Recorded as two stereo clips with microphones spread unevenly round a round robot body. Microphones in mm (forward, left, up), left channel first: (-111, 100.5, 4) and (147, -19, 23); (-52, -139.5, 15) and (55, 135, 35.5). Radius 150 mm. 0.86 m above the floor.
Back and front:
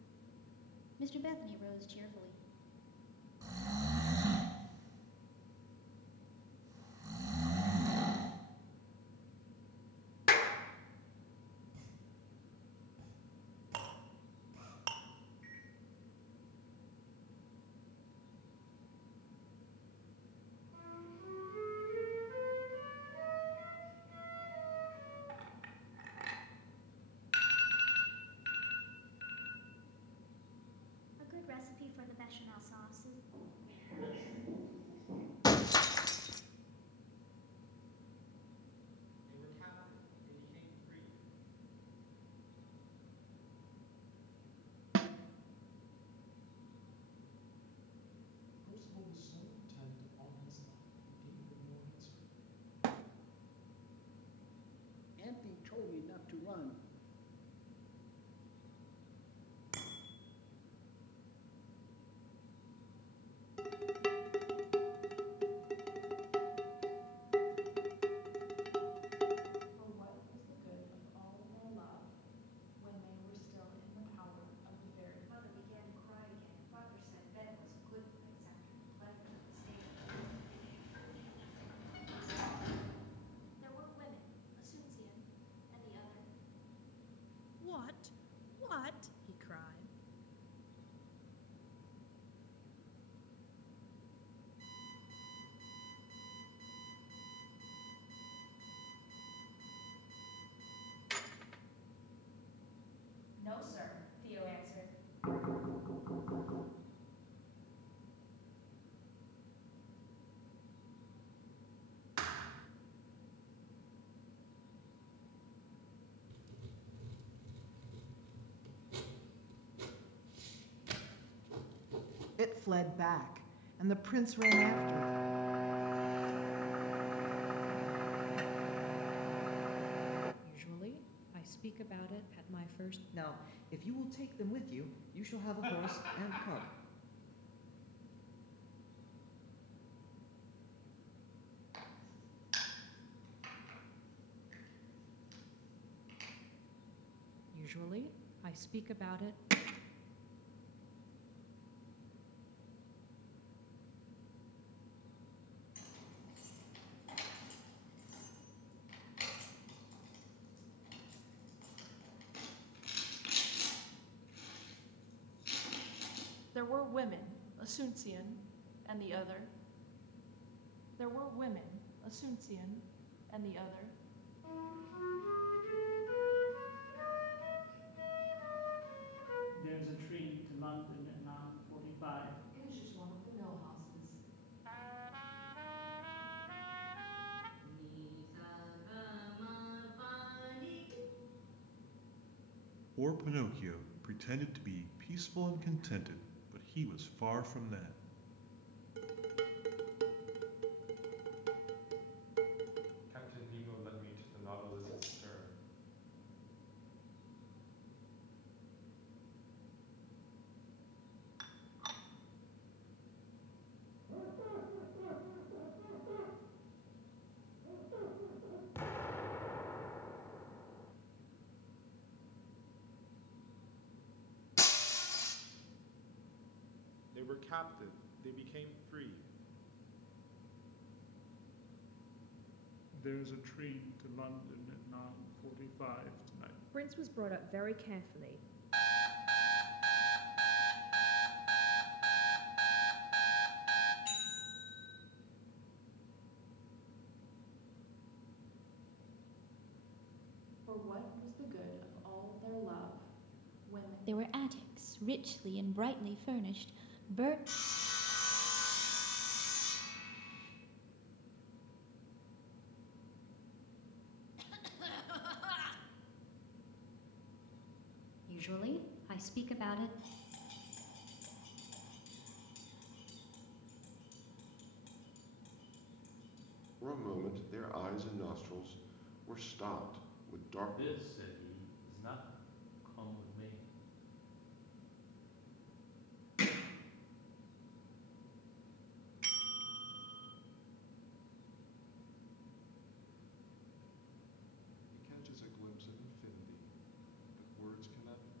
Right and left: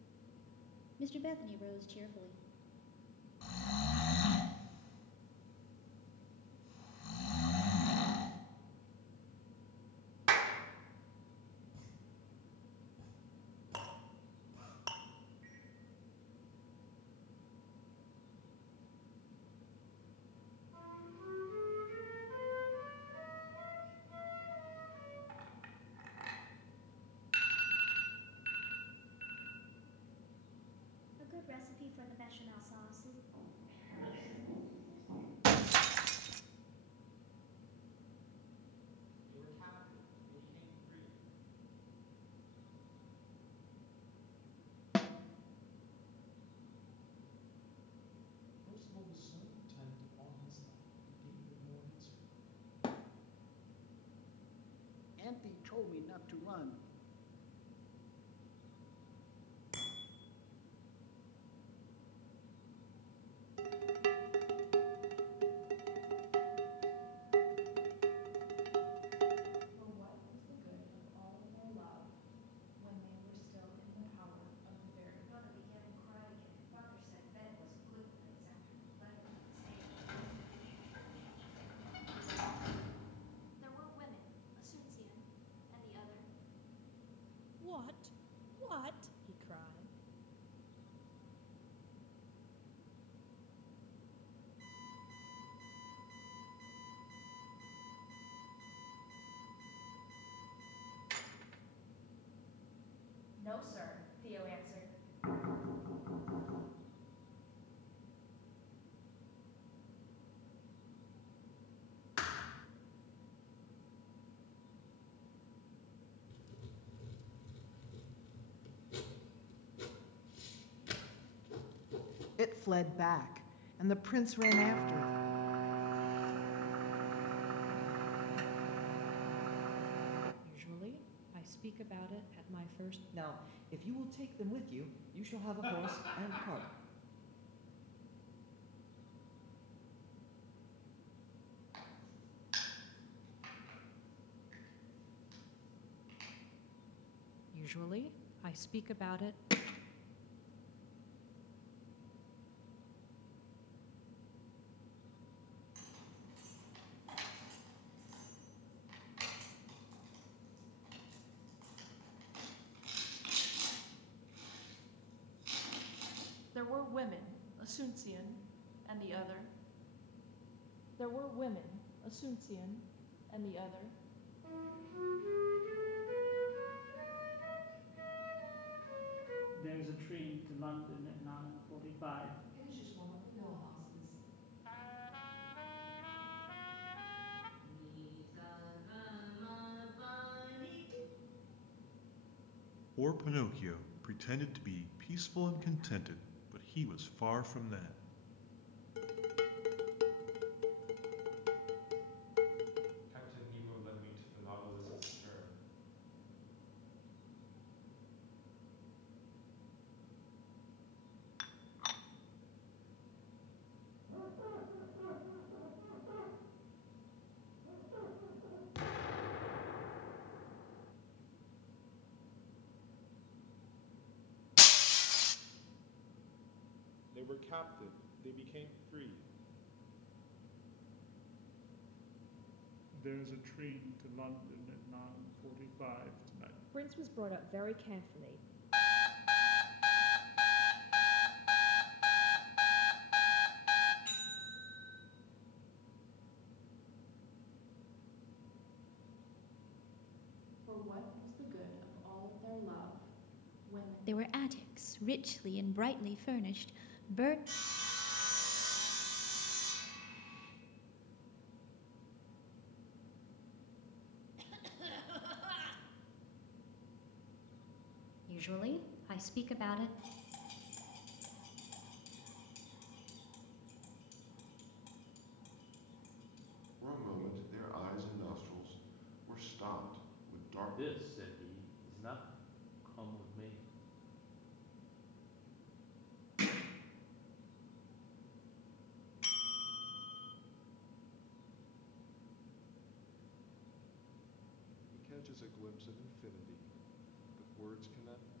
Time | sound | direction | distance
1.0 | a woman speaking | 175° right | 1.4 m
3.4 | snoring | 100° right | 1.6 m
10.3 | a clap | 95° left | 1.7 m
11.7 | a pop | 5° right | 7 m
13.7 | a clink | 10° right | 1.3 m
15.4 | a microwave | 70° left | 6 m
20.7 | a flute | 35° left | 8.5 m
25.3 | a clink | 25° left | 2 m
27.3 | an alarm | 125° left | 2.0 m
31.2 | a woman speaking | straight ahead | 2 m
33.3 | footsteps | 45° left | 7 m
35.4 | breaking glass | 75° left | 0.6 m
39.2 | a man speaking | 30° left | 9.5 m
45.0 | a snare drum | 25° right | 0.6 m
48.5 | a man speaking | 175° left | 4.5 m
52.8 | a thud | 35° right | 0.5 m
55.2 | a man speaking | 145° right | 1.1 m
59.7 | a bicycle bell | 5° left | 2 m
63.6 | dishes clattering | 65° left | 0.6 m
69.8 | a woman speaking | 130° left | 5.5 m
75.3 | a woman speaking | 5° left | 7 m
79.2 | a sliding door | 155° right | 1.9 m
83.6 | a woman speaking | 155° right | 2.5 m
87.6 | a woman speaking | 140° left | 0.6 m
94.6 | an alarm clock | 15° left | 8 m
101.1 | a squeak | 65° left | 1.1 m
103.4 | a woman speaking | 165° left | 5 m
105.2 | knocking | 165° right | 6.5 m
112.2 | a thud | 65° right | 0.7 m
116.3 | writing | 60° right | 1.6 m
122.4 | a woman speaking | 70° right | 0.7 m
124.4 | a microwave | 65° left | 0.5 m
130.4 | a woman speaking | 125° left | 0.9 m
133.1 | a man speaking | 130° left | 0.8 m
135.6 | laughter | 175° left | 4.5 m
141.7 | a crack | 40° left | 6 m
147.5 | a woman speaking | 80° right | 0.5 m
149.5 | hammering | 40° right | 0.7 m
155.8 | keys jangling | 95° left | 5 m
162.3 | a rattle | 100° left | 4 m
166.6 | a woman speaking | 20° left | 1.2 m
171.0 | a woman speaking | 40° right | 0.8 m
174.4 | a flute | 130° left | 2.5 m
179.5 | a woman speaking | 165° left | 2.5 m
182.5 | a woman speaking | 55° left | 6.5 m
184.7 | a trumpet | 55° right | 0.7 m
187.6 | singing | 15° left | 7.5 m
190.9 | a cowbell | 110° left | 3 m
193.0 | a man speaking | 75° right | 0.8 m
199.0 | dishes clattering | 80° right | 0.7 m
203.1 | a man speaking | 55° left | 5.5 m
204.7 | a whoosh | 135° left | 6 m
211.4 | dishes clattering | 105° right | 0.8 m
214.1 | a squeak | 25° left | 4.5 m
218.8 | an explosion | 125° right | 0.5 m
224.6 | breaking glass | 125° right | 0.5 m
227.1 | a man speaking | straight ahead | 1.0 m
232.9 | a woman speaking | 125° left | 1.2 m
236.7 | a man speaking | 10° left | 0.6 m
238.7 | an alarm clock | 80° right | 1.0 m
244.1 | a bell | 165° left | 5 m
250.7 | a woman speaking | 15° left | 2.5 m
254.1 | a woman speaking | 90° right | 0.5 m
257.5 | sawing | 135° left | 5 m
264.4 | a cough | 135° left | 1.4 m
268.3 | a woman speaking | 155° right | 1.2 m
270.0 | cutlery clinking | 150° right | 4 m
276.8 | a man speaking | 65° left | 2.5 m
280.8 | a man speaking | 160° left | 1.9 m
286.4 | hammering | 110° left | 5.5 m
289.2 | a bell | 65° right | 0.8 m
294.9 | a man speaking | 160° left | 1.8 m